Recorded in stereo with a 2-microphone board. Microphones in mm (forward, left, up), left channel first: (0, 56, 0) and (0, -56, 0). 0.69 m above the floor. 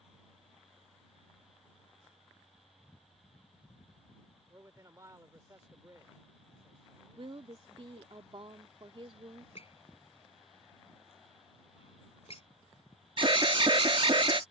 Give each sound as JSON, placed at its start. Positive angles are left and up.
{"t": 4.5, "sound": "a man speaking", "side_deg": -30}
{"t": 7.2, "sound": "a woman speaking", "side_deg": -50}
{"t": 9.6, "sound": "a squeak", "side_deg": 65}
{"t": 13.2, "sound": "an alarm", "side_deg": -50}